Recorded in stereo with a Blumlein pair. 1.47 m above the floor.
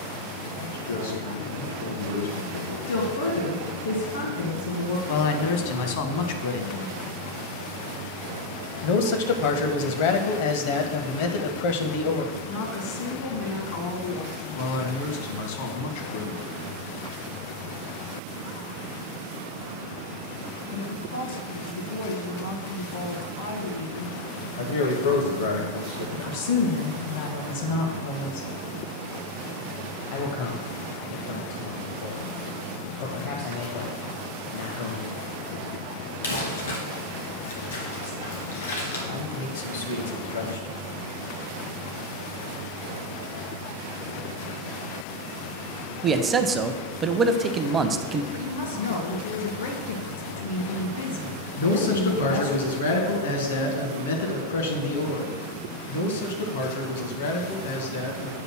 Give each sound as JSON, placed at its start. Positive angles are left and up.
{"t": 0.6, "sound": "a man speaking", "azimuth_deg": 70, "distance_m": 1.8}
{"t": 2.9, "sound": "a woman speaking", "azimuth_deg": 65, "distance_m": 1.4}
{"t": 5.1, "sound": "a man speaking", "azimuth_deg": 55, "distance_m": 0.9}
{"t": 8.8, "sound": "a man speaking", "azimuth_deg": 50, "distance_m": 0.8}
{"t": 12.5, "sound": "a woman speaking", "azimuth_deg": 50, "distance_m": 1.0}
{"t": 14.6, "sound": "a man speaking", "azimuth_deg": 50, "distance_m": 0.9}
{"t": 20.7, "sound": "a woman speaking", "azimuth_deg": 60, "distance_m": 1.3}
{"t": 24.6, "sound": "a man speaking", "azimuth_deg": 65, "distance_m": 1.0}
{"t": 26.1, "sound": "a woman speaking", "azimuth_deg": 65, "distance_m": 1.1}
{"t": 30.1, "sound": "a man speaking", "azimuth_deg": 55, "distance_m": 0.8}
{"t": 36.2, "sound": "crumpling", "azimuth_deg": 65, "distance_m": 1.9}
{"t": 39.1, "sound": "a man speaking", "azimuth_deg": 70, "distance_m": 1.2}
{"t": 46.0, "sound": "a man speaking", "azimuth_deg": -20, "distance_m": 0.6}
{"t": 48.3, "sound": "a woman speaking", "azimuth_deg": 65, "distance_m": 1.6}
{"t": 51.6, "sound": "a man speaking", "azimuth_deg": 65, "distance_m": 1.7}
{"t": 55.9, "sound": "a man speaking", "azimuth_deg": 65, "distance_m": 1.2}